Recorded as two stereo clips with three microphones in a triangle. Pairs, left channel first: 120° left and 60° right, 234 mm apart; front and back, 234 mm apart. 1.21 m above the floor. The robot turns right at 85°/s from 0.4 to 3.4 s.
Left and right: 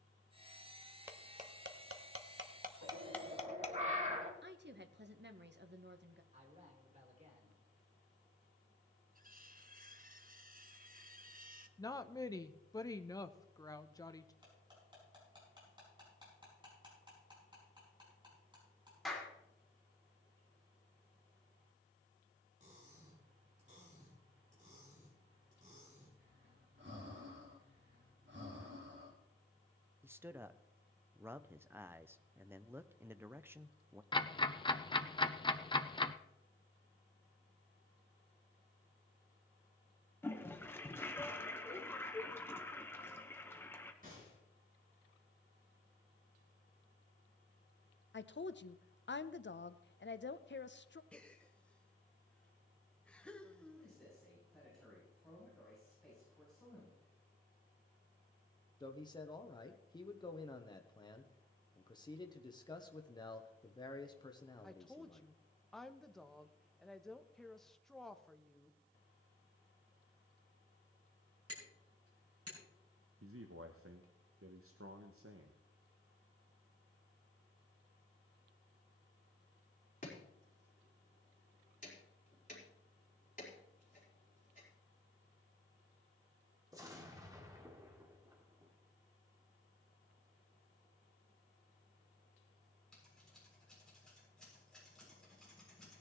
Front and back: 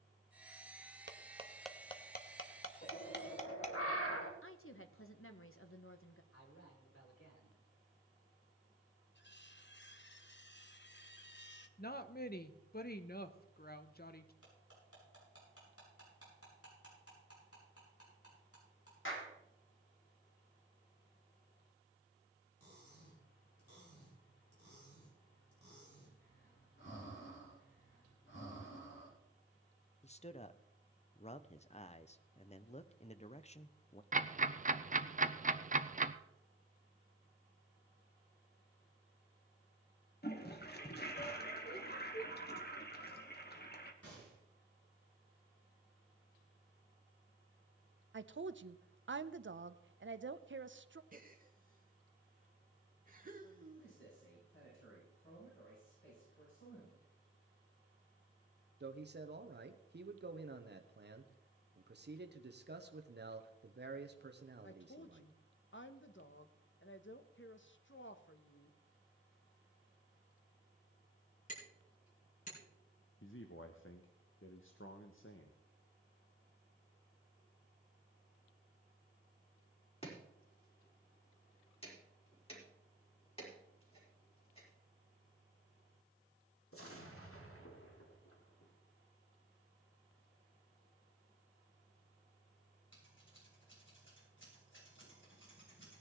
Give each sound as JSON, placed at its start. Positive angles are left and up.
{"t": 1.1, "sound": "cutlery clinking", "azimuth_deg": -140, "distance_m": 1.0}
{"t": 2.8, "sound": "a bird", "azimuth_deg": -50, "distance_m": 1.8}
{"t": 4.4, "sound": "a woman speaking", "azimuth_deg": -20, "distance_m": 1.0}
{"t": 6.3, "sound": "a man speaking", "azimuth_deg": 0, "distance_m": 4.0}
{"t": 9.2, "sound": "cutlery clinking", "azimuth_deg": -15, "distance_m": 0.8}
{"t": 11.8, "sound": "a woman speaking", "azimuth_deg": 45, "distance_m": 0.7}
{"t": 14.4, "sound": "cutlery clinking", "azimuth_deg": 10, "distance_m": 6.0}
{"t": 19.1, "sound": "a clap", "azimuth_deg": 30, "distance_m": 3.0}
{"t": 22.6, "sound": "cutlery clinking", "azimuth_deg": 0, "distance_m": 6.5}
{"t": 26.2, "sound": "breathing", "azimuth_deg": -25, "distance_m": 5.5}
{"t": 30.0, "sound": "a man speaking", "azimuth_deg": 10, "distance_m": 0.5}
{"t": 34.1, "sound": "ticking", "azimuth_deg": 170, "distance_m": 0.6}
{"t": 40.2, "sound": "a toilet flushing", "azimuth_deg": 40, "distance_m": 1.2}
{"t": 44.0, "sound": "a gunshot", "azimuth_deg": -5, "distance_m": 5.0}
{"t": 48.1, "sound": "a woman speaking", "azimuth_deg": 150, "distance_m": 0.6}
{"t": 51.1, "sound": "a gasp", "azimuth_deg": -160, "distance_m": 1.1}
{"t": 53.7, "sound": "a man speaking", "azimuth_deg": 30, "distance_m": 8.5}
{"t": 58.8, "sound": "a man speaking", "azimuth_deg": -175, "distance_m": 0.8}
{"t": 64.6, "sound": "a woman speaking", "azimuth_deg": 30, "distance_m": 0.8}
{"t": 71.5, "sound": "hammering", "azimuth_deg": -55, "distance_m": 5.5}
{"t": 73.2, "sound": "a man speaking", "azimuth_deg": -35, "distance_m": 0.8}
{"t": 80.0, "sound": "chopping", "azimuth_deg": 65, "distance_m": 4.5}
{"t": 86.7, "sound": "an explosion", "azimuth_deg": 15, "distance_m": 1.9}
{"t": 92.9, "sound": "scissors", "azimuth_deg": 35, "distance_m": 7.0}